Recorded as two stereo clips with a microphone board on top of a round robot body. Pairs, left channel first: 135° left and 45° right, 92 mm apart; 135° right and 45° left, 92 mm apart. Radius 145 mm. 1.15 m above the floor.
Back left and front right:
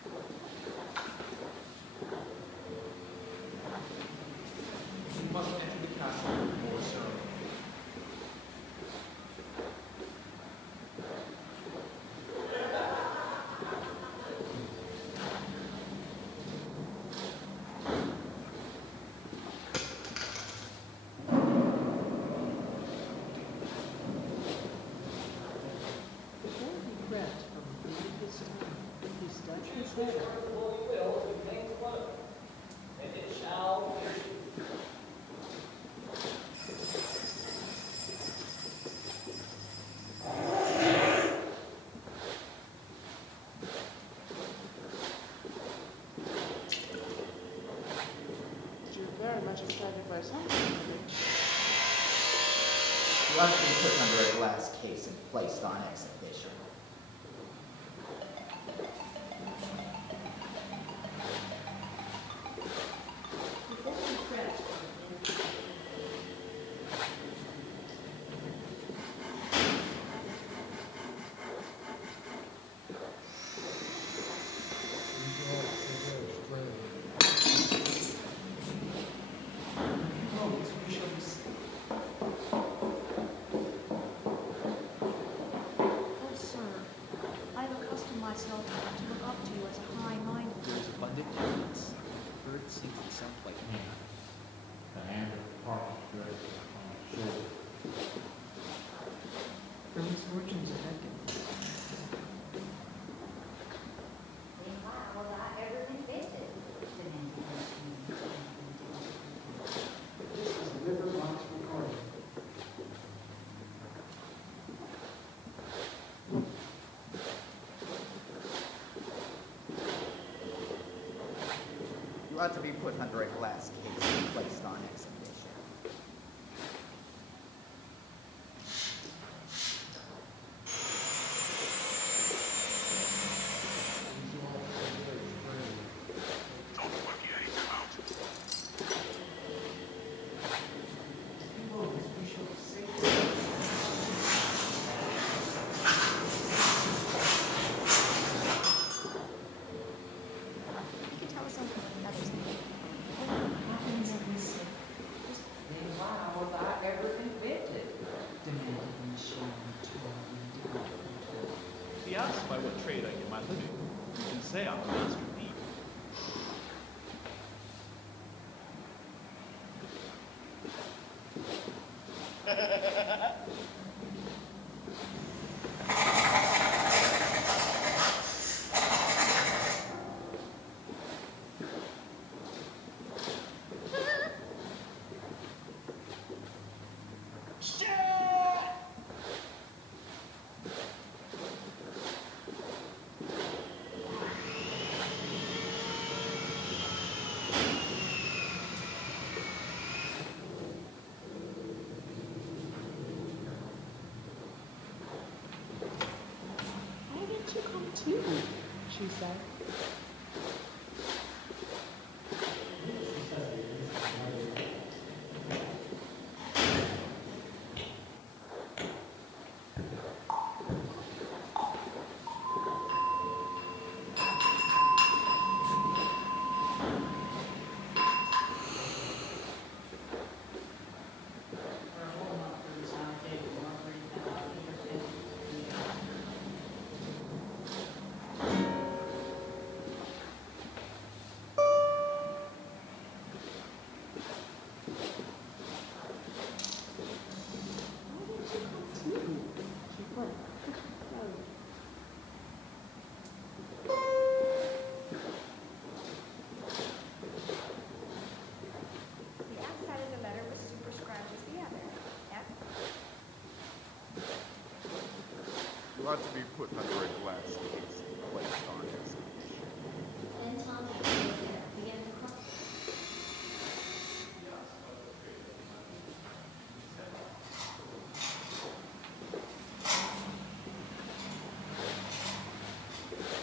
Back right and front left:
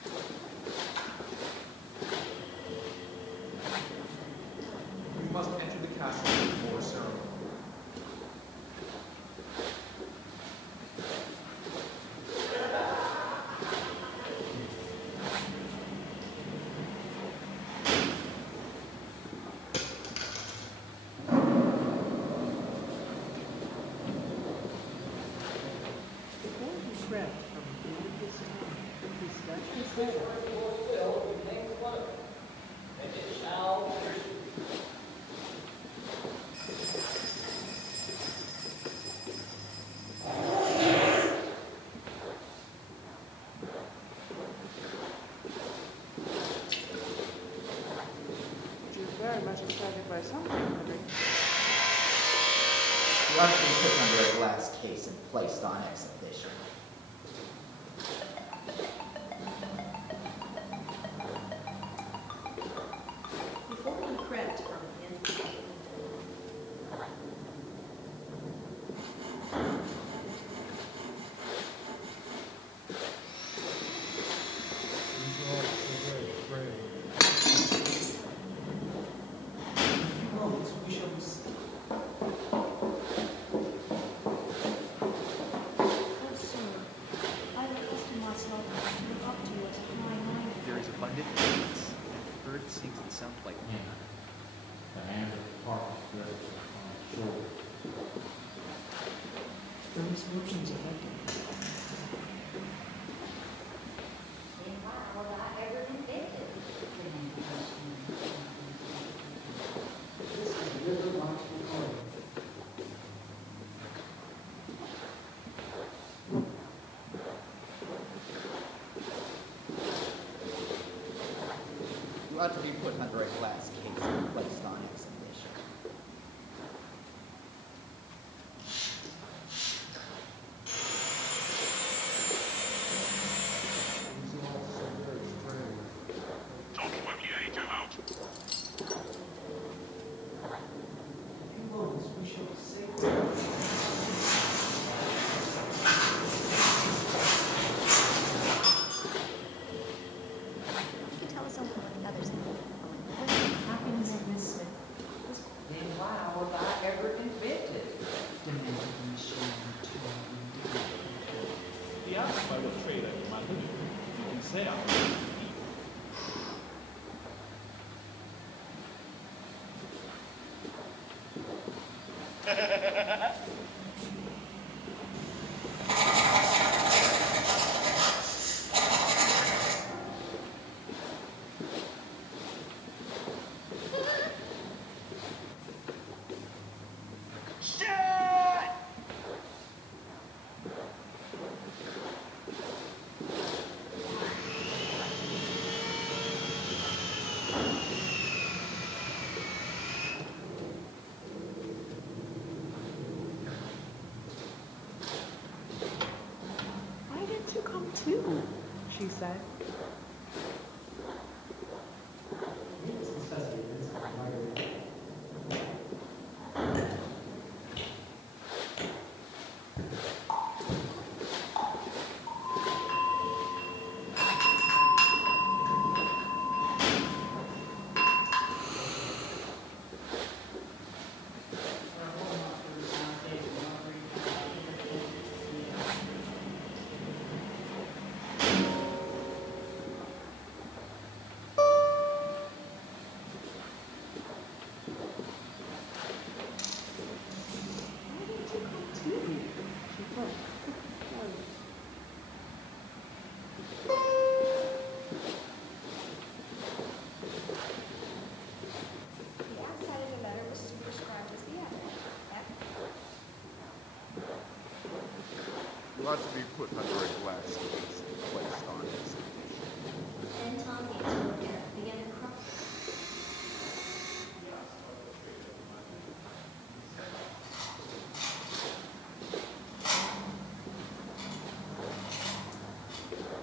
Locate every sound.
0.9 s a splash: 120° right, 0.6 m
5.2 s a man speaking: 5° right, 2 m
12.1 s laughter: 25° right, 5 m
14.5 s a whoosh: 70° left, 1.4 m
19.7 s a dropped coin: 130° right, 0.6 m
21.2 s a door slam: 15° right, 2.5 m
26.4 s a woman speaking: 105° left, 0.9 m
29.6 s a man speaking: 105° right, 6 m
36.5 s keys jangling: 55° right, 4 m
40.2 s a zipper: 20° left, 3.5 m
46.7 s a splash: 170° right, 1.0 m
48.9 s a woman speaking: 170° left, 1.2 m
51.1 s hammering: 55° right, 2 m
53.3 s a man speaking: straight ahead, 1.5 m
58.2 s a ringtone: 60° right, 0.8 m
63.7 s a woman speaking: 45° right, 3 m
65.2 s crushing: 65° right, 2.5 m
68.9 s sawing: 35° left, 1.1 m
73.2 s a blender: 100° right, 0.8 m
75.1 s a man speaking: 115° left, 1.0 m
77.2 s breaking glass: 170° left, 0.7 m
80.0 s a man speaking: 130° right, 4 m
81.5 s running footsteps: 135° right, 3.5 m; by 86.0 s 50° right, 3 m
86.2 s a woman speaking: 140° right, 1.5 m
90.6 s a man speaking: 125° left, 0.8 m
93.7 s a man speaking: 110° right, 1.9 m
100.0 s a man speaking: 115° right, 1.4 m
101.3 s a dropped coin: 75° right, 1.1 m
104.6 s a woman speaking: 10° left, 3.5 m
110.4 s a man speaking: 145° right, 3.5 m
116.3 s a whoosh: straight behind, 0.5 m
122.3 s a man speaking: 75° left, 0.7 m
128.6 s a hiss: 100° right, 6 m
130.7 s sawing: 110° right, 3 m
134.1 s a man speaking: 5° right, 1.2 m
136.7 s whispering: 115° left, 0.7 m
138.1 s keys jangling: 170° right, 0.5 m
141.3 s a man speaking: 155° right, 5 m
143.0 s footsteps: 125° right, 4.5 m; by 148.5 s 110° right, 7 m
148.6 s breaking glass: 105° right, 4 m
151.1 s a woman speaking: straight behind, 1.0 m
153.5 s a woman speaking: 65° right, 1.8 m
155.7 s a woman speaking: 95° right, 2.5 m
162.1 s a man speaking: 145° right, 1.5 m
166.1 s breathing: 160° left, 1.2 m
172.5 s laughter: 120° left, 0.8 m
175.1 s writing: 25° left, 1.3 m
179.8 s a piano: 5° right, 4.5 m
183.9 s singing: 145° right, 0.8 m
187.6 s a shout: 30° right, 0.9 m
194.1 s sawing: 115° right, 2.5 m
200.2 s a sliding door: 80° left, 1.1 m
207.1 s a woman speaking: 70° right, 0.8 m
212.8 s a man speaking: 80° right, 4 m
214.6 s a clap: 150° right, 5 m
220.3 s a running tap: 120° right, 2 m
222.4 s a doorbell: 75° right, 3 m
228.5 s snoring: 40° right, 3 m
231.9 s a man speaking: 130° right, 4 m
238.5 s a guitar: 150° right, 3.5 m
241.6 s a guitar: 95° right, 1.8 m
246.6 s a hiss: straight behind, 1.7 m
248.1 s a woman speaking: 90° right, 0.8 m
250.2 s a woman speaking: 95° left, 0.9 m
253.9 s a guitar: 85° right, 3.5 m
259.5 s a woman speaking: 115° right, 1.6 m
266.0 s a man speaking: 95° right, 0.6 m
270.4 s a woman speaking: 35° right, 4.5 m
272.4 s a blender: 95° left, 1.1 m
274.4 s a man speaking: 130° right, 5.5 m
277.1 s cutlery clinking: 95° right, 4 m